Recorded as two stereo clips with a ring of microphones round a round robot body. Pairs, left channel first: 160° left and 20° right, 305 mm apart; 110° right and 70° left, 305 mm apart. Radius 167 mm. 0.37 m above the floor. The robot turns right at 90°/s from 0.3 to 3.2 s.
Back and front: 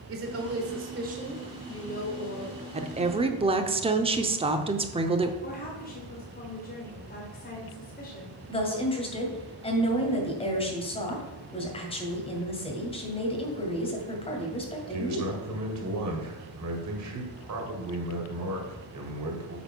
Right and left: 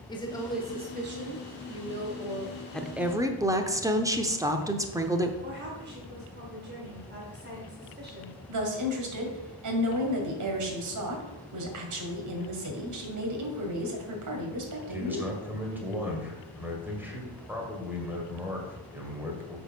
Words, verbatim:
Is it only suspicion, you know, or? At every black stone she stopped and sprinkled it. Or how could she postpone the journey without exciting suspicion? Thus interested, and knowing that the heir she sought was actually in the city, she made inquiries of her party respecting. She is not coming to lunch, and I think she probably met Mark in Whitfield.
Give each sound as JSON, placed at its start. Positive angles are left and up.
{"t": 0.1, "sound": "a woman speaking", "azimuth_deg": -40, "distance_m": 1.3}
{"t": 2.7, "sound": "a woman speaking", "azimuth_deg": -30, "distance_m": 0.8}
{"t": 5.4, "sound": "a woman speaking", "azimuth_deg": 110, "distance_m": 2.0}
{"t": 8.5, "sound": "a woman speaking", "azimuth_deg": 85, "distance_m": 2.0}
{"t": 14.9, "sound": "a man speaking", "azimuth_deg": -15, "distance_m": 2.0}